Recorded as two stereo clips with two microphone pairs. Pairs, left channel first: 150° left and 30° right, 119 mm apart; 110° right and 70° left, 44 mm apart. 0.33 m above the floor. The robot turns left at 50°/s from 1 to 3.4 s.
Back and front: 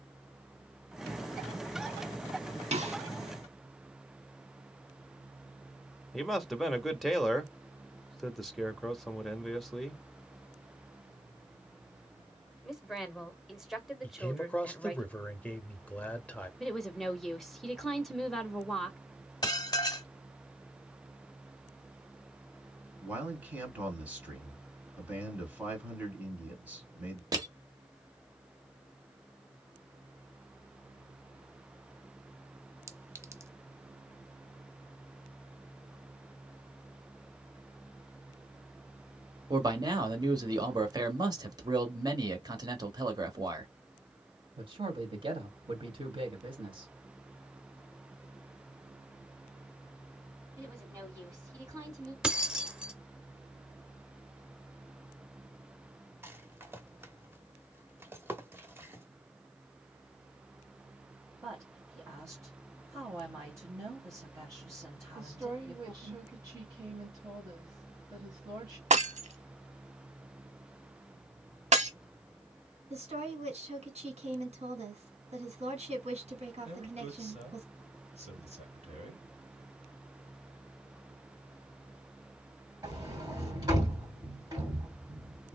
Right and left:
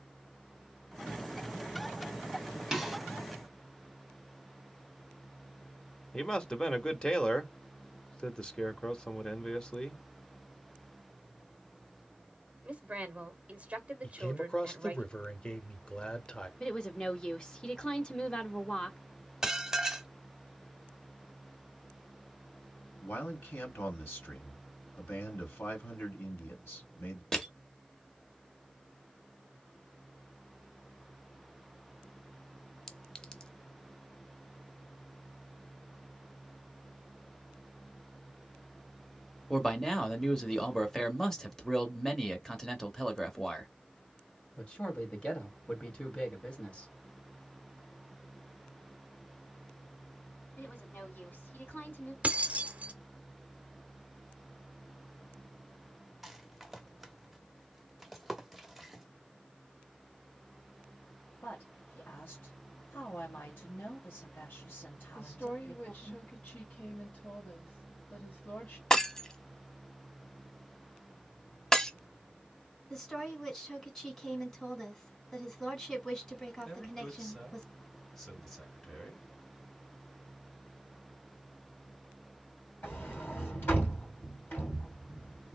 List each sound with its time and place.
2.7 s a snare drum: 10° right, 1.2 m; by 3.0 s 25° right, 1.2 m
6.1 s a man speaking: 120° right, 0.8 m
12.6 s a woman speaking: 55° left, 1.0 m
14.0 s a man speaking: 145° right, 0.9 m
16.6 s a woman speaking: 125° right, 0.8 m
19.4 s dishes clattering: 140° left, 0.7 m
23.0 s a man speaking: 100° right, 2.5 m
27.3 s crushing: 50° right, 1.2 m
32.9 s a clink: 70° right, 0.6 m
39.5 s a man speaking: 45° right, 1.0 m
44.6 s a man speaking: 55° right, 2 m
50.6 s a woman speaking: 80° right, 3 m
52.2 s keys jangling: 50° left, 0.8 m
56.2 s a rattle: 25° right, 0.8 m
61.4 s a woman speaking: 85° right, 1.6 m
65.2 s a woman speaking: 75° right, 1.9 m
68.9 s breaking glass: 40° right, 0.7 m
72.9 s a woman speaking: 35° right, 2.5 m
76.7 s a man speaking: 35° right, 2.5 m
82.8 s a sliding door: 80° right, 3 m